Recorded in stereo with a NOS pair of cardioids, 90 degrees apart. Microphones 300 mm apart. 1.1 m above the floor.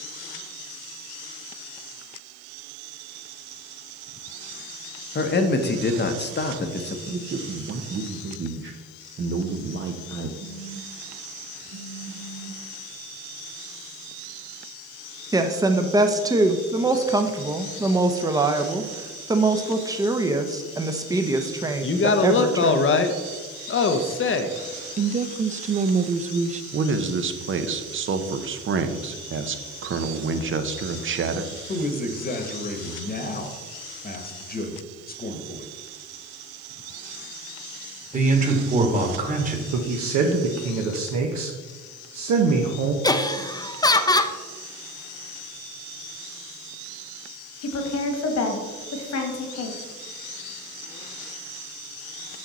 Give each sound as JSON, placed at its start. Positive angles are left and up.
{"t": 5.2, "sound": "a man speaking", "azimuth_deg": 35, "distance_m": 0.9}
{"t": 7.1, "sound": "a man speaking", "azimuth_deg": -40, "distance_m": 0.8}
{"t": 10.4, "sound": "a phone buzzing", "azimuth_deg": -60, "distance_m": 2.0}
{"t": 15.3, "sound": "a woman speaking", "azimuth_deg": -10, "distance_m": 0.7}
{"t": 21.8, "sound": "a man speaking", "azimuth_deg": 45, "distance_m": 0.7}
{"t": 25.0, "sound": "a woman speaking", "azimuth_deg": -25, "distance_m": 0.5}
{"t": 26.7, "sound": "a man speaking", "azimuth_deg": -40, "distance_m": 0.8}
{"t": 31.7, "sound": "a man speaking", "azimuth_deg": 30, "distance_m": 1.3}
{"t": 38.1, "sound": "a man speaking", "azimuth_deg": -25, "distance_m": 1.7}
{"t": 39.7, "sound": "a man speaking", "azimuth_deg": -65, "distance_m": 1.0}
{"t": 43.0, "sound": "laughter", "azimuth_deg": 15, "distance_m": 0.7}
{"t": 47.6, "sound": "a woman speaking", "azimuth_deg": 60, "distance_m": 1.5}